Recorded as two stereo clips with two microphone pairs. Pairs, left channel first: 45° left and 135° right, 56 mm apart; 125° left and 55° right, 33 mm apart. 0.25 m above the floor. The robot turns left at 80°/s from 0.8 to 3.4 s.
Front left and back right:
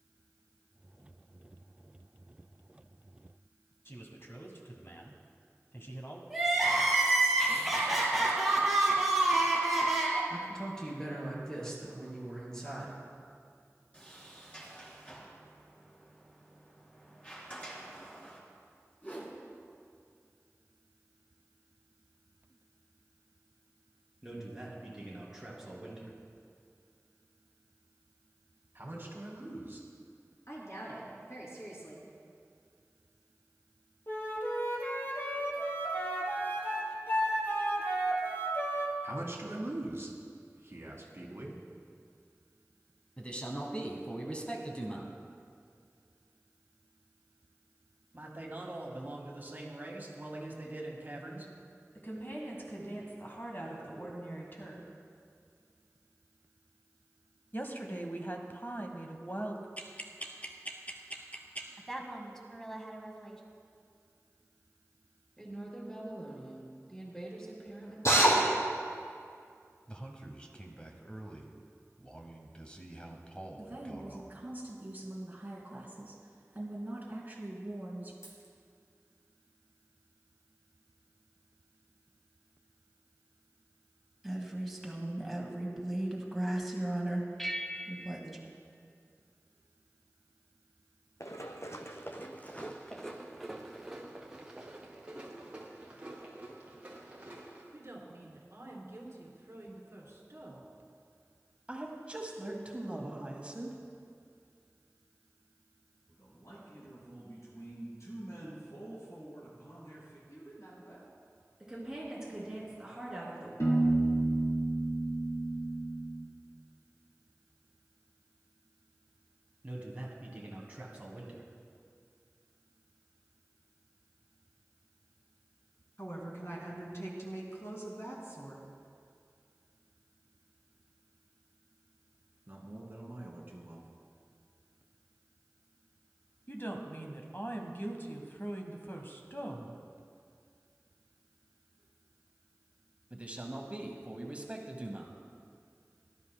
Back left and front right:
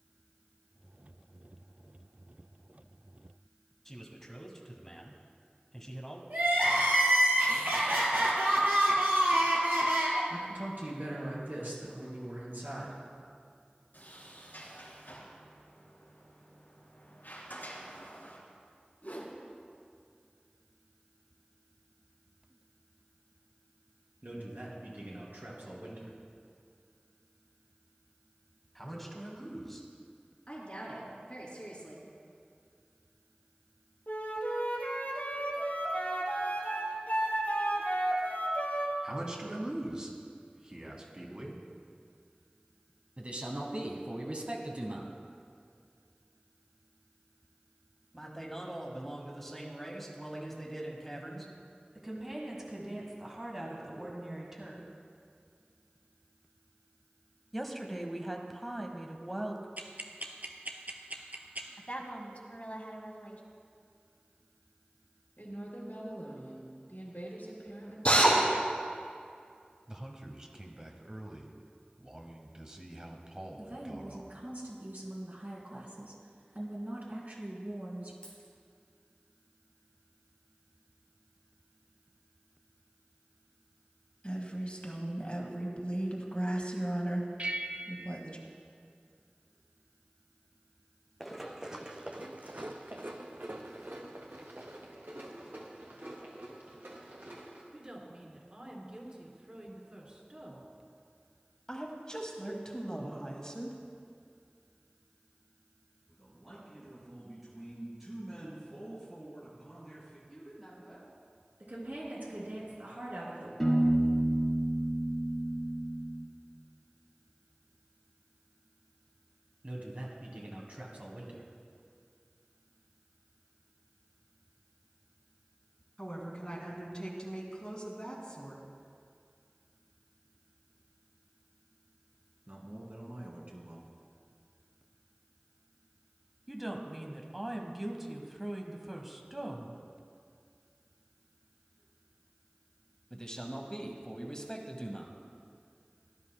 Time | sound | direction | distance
3.9 | a man speaking | 50° left | 1.4 m
6.3 | crying | 45° right | 2.5 m
10.3 | a man speaking | 30° right | 3.5 m
13.9 | a sliding door | 110° left | 3 m
19.0 | a whoosh | 105° left | 2.5 m
24.2 | a man speaking | 55° right | 3.5 m
28.8 | a man speaking | 150° right | 2.0 m
30.5 | a woman speaking | 70° left | 4 m
34.1 | a flute | 95° left | 2 m
39.0 | a man speaking | 110° right | 2 m
43.2 | a man speaking | 15° right | 1.6 m
48.1 | a man speaking | 155° right | 1.8 m
52.0 | a woman speaking | 20° left | 1.8 m
57.5 | a woman speaking | 40° left | 1.1 m
59.8 | ticking | 15° right | 1.1 m
61.8 | a woman speaking | 125° left | 1.5 m
65.4 | a woman speaking | 115° left | 4 m
68.0 | a drill | 75° left | 3.5 m
69.9 | a man speaking | 5° right | 1.2 m
73.6 | a woman speaking | 80° right | 2.5 m
78.2 | a dropped coin | 65° left | 3 m
84.2 | a woman speaking | 135° left | 1.9 m
87.4 | a bell | 30° right | 0.6 m
91.2 | running footsteps | 35° left | 1.2 m
97.7 | a woman speaking | 105° right | 3 m
101.7 | a woman speaking | 175° left | 1.7 m
106.1 | a man speaking | 35° left | 4 m
110.3 | a woman speaking | 35° left | 5 m
111.6 | a woman speaking | 55° right | 3.5 m
113.6 | a piano | 40° left | 3 m
119.6 | a man speaking | 75° right | 1.9 m
126.0 | a woman speaking | 70° left | 2.5 m
132.5 | a man speaking | 85° right | 2 m
136.5 | a woman speaking | 30° left | 1.2 m
143.1 | a man speaking | 175° left | 1.3 m